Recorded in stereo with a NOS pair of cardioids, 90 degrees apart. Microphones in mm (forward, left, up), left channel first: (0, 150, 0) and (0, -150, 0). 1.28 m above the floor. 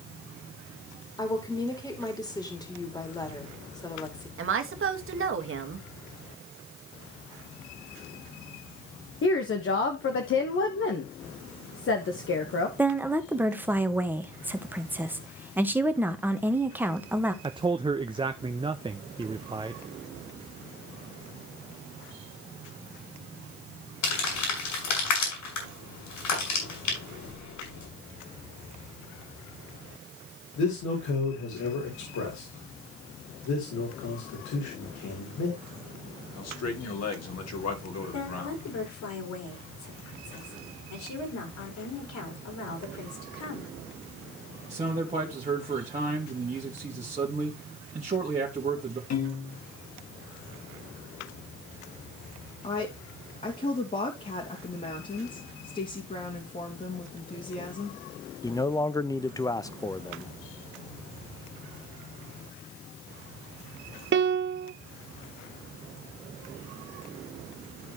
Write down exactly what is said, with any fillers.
I will communicate my decision to you by letter, said Alexei. Am I supposed to know him? Here's a job for the Tin Woodman, said the Scarecrow. Then let the bird fly away, said the princess, and she would not on any account allow... I told her exactly nothing, he replied. This no code has ever expressed. This no constitution can admit. Now straighten your legs and let your rifle go to the ground. Then let the bird fly away, said the princess, and she would not on any account allow the prince to come. The sound of their pipes is heard for a time, then the music ceases suddenly, and shortly afterward the... I... I killed a bobcat up in the mountains, Stacy Brown informed them with enthusiasm. He no longer needed to ask for them.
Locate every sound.
1.2 s a woman speaking: 15° left, 2.5 m
4.4 s a woman speaking: 45° right, 1.7 m
9.2 s a woman speaking: 45° left, 1.4 m
12.8 s a woman speaking: 5° right, 1.4 m
17.4 s a man speaking: 15° right, 0.6 m
24.0 s crumpling: 70° left, 5.5 m
30.6 s a man speaking: 70° left, 3.5 m
36.4 s a man speaking: 55° left, 2.5 m
38.1 s a woman speaking: 65° left, 5 m
44.7 s a man speaking: 25° right, 2.0 m
49.1 s a piano: 55° left, 1.9 m
52.6 s a woman speaking: 25° left, 2.5 m
58.4 s a man speaking: 10° left, 0.8 m
64.1 s a piano: 40° right, 0.6 m